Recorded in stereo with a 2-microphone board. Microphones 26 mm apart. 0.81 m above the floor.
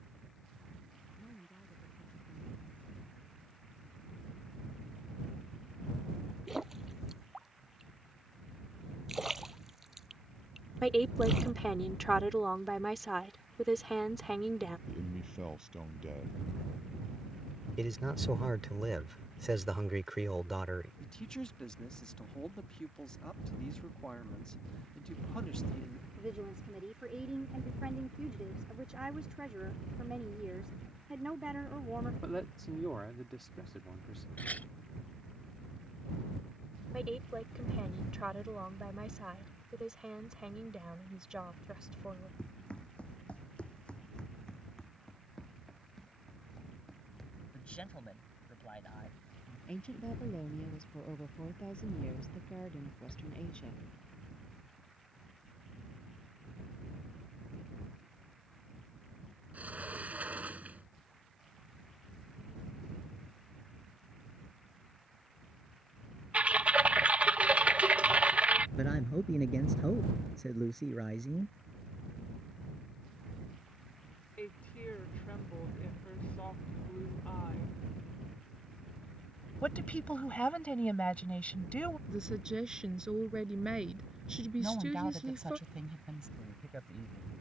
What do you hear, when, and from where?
1.2 s a woman speaking: 75° left (ahead or behind)
6.5 s a splash: 15° right (ahead or behind)
10.8 s a woman speaking: centre (ahead or behind)
14.9 s a man speaking: 25° right (ahead or behind)
17.8 s a man speaking: 5° right (ahead or behind)
21.0 s a man speaking: 25° left (ahead or behind)
26.2 s a woman speaking: 35° right (ahead or behind)
32.2 s a man speaking: 5° left (ahead or behind)
34.4 s a clink: 90° left
36.9 s a woman speaking: 30° right (ahead or behind)
42.4 s running footsteps: 45° left (ahead or behind); by 47.4 s 5° left (ahead or behind)
47.5 s a man speaking: 50° left (ahead or behind)
49.7 s a woman speaking: 40° left (ahead or behind)
53.1 s a shout: 20° left (ahead or behind)
59.5 s a sliding door: 75° right (ahead or behind)
66.3 s typing on a keyboard: 60° right (ahead or behind)
68.8 s a man speaking: 5° left (ahead or behind)
74.4 s a woman speaking: 65° left (ahead or behind)
79.6 s a woman speaking: 60° left (ahead or behind)
82.1 s a woman speaking: 30° right (ahead or behind)
84.6 s a woman speaking: 35° right (ahead or behind)
86.4 s a man speaking: 20° left (ahead or behind)